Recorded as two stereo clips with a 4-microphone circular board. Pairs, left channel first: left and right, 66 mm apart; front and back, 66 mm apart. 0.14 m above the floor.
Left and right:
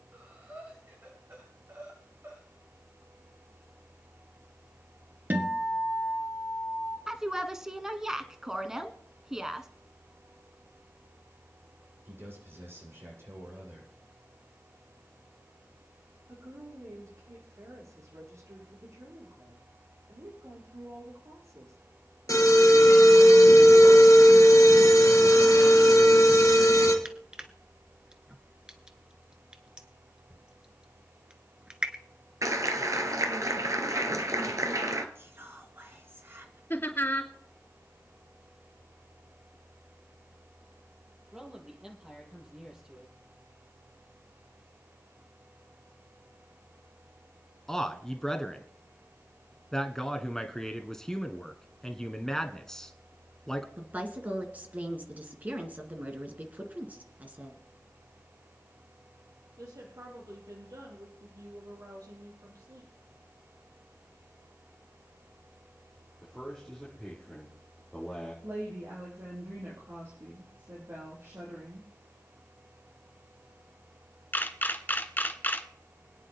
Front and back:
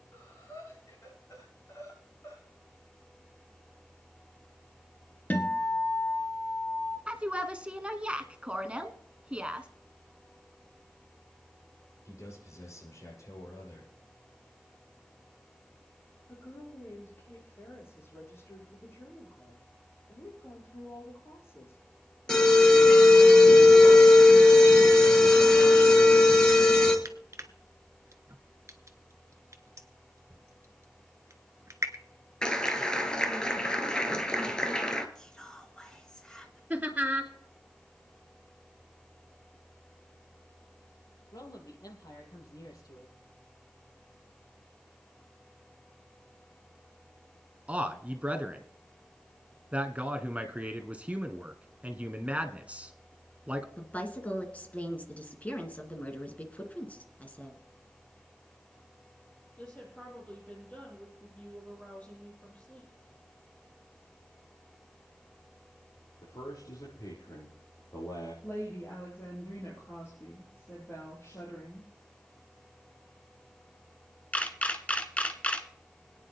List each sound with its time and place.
0.1 s breathing: 35° right, 8 m
5.3 s a guitar: 45° right, 1.7 m
7.1 s a woman speaking: 155° right, 1.1 m
12.1 s a man speaking: 40° right, 6.5 m
16.3 s a woman speaking: 50° right, 6 m
22.3 s an alarm: 75° left, 2.5 m
27.1 s crushing: 165° right, 1.0 m
32.4 s a clap: 75° right, 1.6 m
35.1 s whispering: 75° right, 2.0 m
36.7 s laughter: 120° left, 2 m
41.3 s a man speaking: 10° right, 3 m
47.7 s a man speaking: 160° left, 1.1 m
53.8 s a woman speaking: 45° right, 1.8 m
59.6 s a woman speaking: 70° right, 4 m
66.2 s a man speaking: 5° left, 4.5 m
68.4 s a woman speaking: 45° right, 4.5 m
74.3 s a camera shutter: 55° left, 1.0 m